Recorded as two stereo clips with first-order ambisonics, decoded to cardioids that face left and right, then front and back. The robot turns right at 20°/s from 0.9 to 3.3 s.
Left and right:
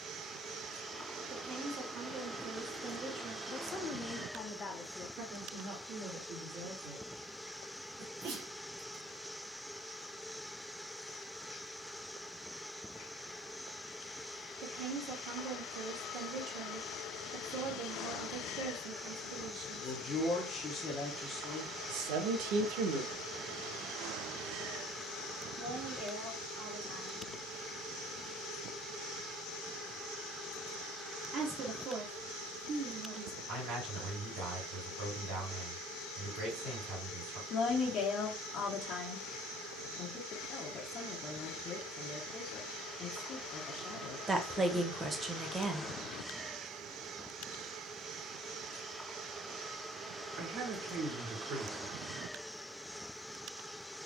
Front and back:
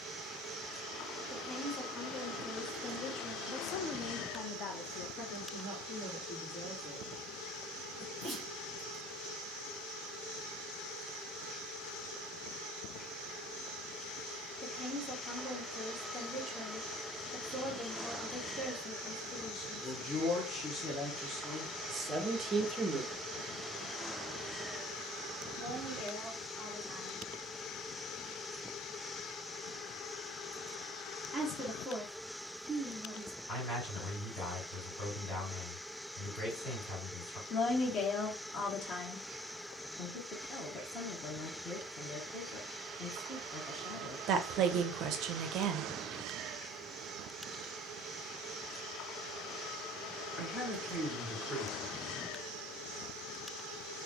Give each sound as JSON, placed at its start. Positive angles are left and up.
{"t": 1.3, "sound": "a woman speaking", "azimuth_deg": -75, "distance_m": 1.1}
{"t": 3.5, "sound": "a woman speaking", "azimuth_deg": 30, "distance_m": 0.7}
{"t": 5.2, "sound": "a woman speaking", "azimuth_deg": -60, "distance_m": 1.2}
{"t": 8.0, "sound": "a sneeze", "azimuth_deg": -70, "distance_m": 1.4}
{"t": 14.6, "sound": "a woman speaking", "azimuth_deg": -90, "distance_m": 1.5}
{"t": 19.8, "sound": "a man speaking", "azimuth_deg": 55, "distance_m": 0.7}
{"t": 21.9, "sound": "a man speaking", "azimuth_deg": -110, "distance_m": 0.7}
{"t": 25.6, "sound": "a woman speaking", "azimuth_deg": -110, "distance_m": 1.9}
{"t": 31.3, "sound": "a woman speaking", "azimuth_deg": -95, "distance_m": 0.6}
{"t": 33.5, "sound": "a man speaking", "azimuth_deg": -75, "distance_m": 2.0}
{"t": 37.5, "sound": "a woman speaking", "azimuth_deg": 45, "distance_m": 1.3}
{"t": 40.0, "sound": "a woman speaking", "azimuth_deg": 55, "distance_m": 0.8}
{"t": 44.3, "sound": "a woman speaking", "azimuth_deg": -165, "distance_m": 0.5}
{"t": 50.4, "sound": "a man speaking", "azimuth_deg": -90, "distance_m": 2.0}